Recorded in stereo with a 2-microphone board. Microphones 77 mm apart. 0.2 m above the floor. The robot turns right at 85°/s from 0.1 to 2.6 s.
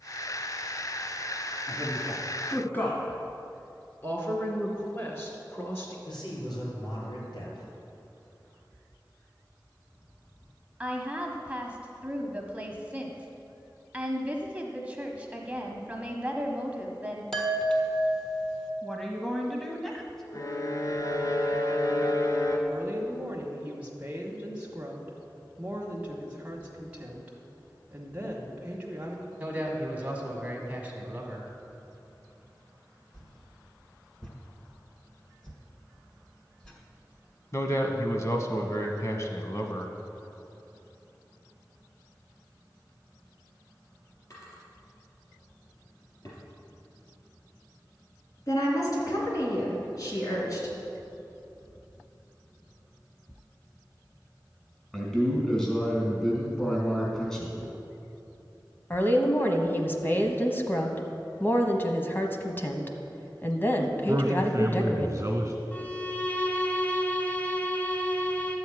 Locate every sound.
1.7 s a man speaking: 30° right (ahead or behind), 1.5 m; by 3.1 s 25° left (ahead or behind), 1.5 m
4.0 s a woman speaking: 30° left (ahead or behind), 2 m
6.0 s a man speaking: 70° left (ahead or behind), 4 m
10.8 s a woman speaking: 15° right (ahead or behind), 1.0 m
17.3 s a chime: 10° left (ahead or behind), 1.4 m
18.8 s a woman speaking: 5° left (ahead or behind), 1.0 m
20.3 s a violin: 50° left (ahead or behind), 1.1 m
22.7 s a woman speaking: 20° right (ahead or behind), 1.3 m
29.4 s a man speaking: 20° right (ahead or behind), 1.7 m
33.1 s a whoosh: 10° left (ahead or behind), 1.8 m
37.5 s a man speaking: 40° left (ahead or behind), 1.2 m
44.3 s a drawer: 45° left (ahead or behind), 3.5 m
48.5 s a woman speaking: 50° left (ahead or behind), 3 m
54.9 s a man speaking: 5° left (ahead or behind), 1.9 m
58.9 s a woman speaking: 25° left (ahead or behind), 1.0 m
64.1 s a man speaking: 35° right (ahead or behind), 2 m
65.7 s a violin: 25° left (ahead or behind), 0.8 m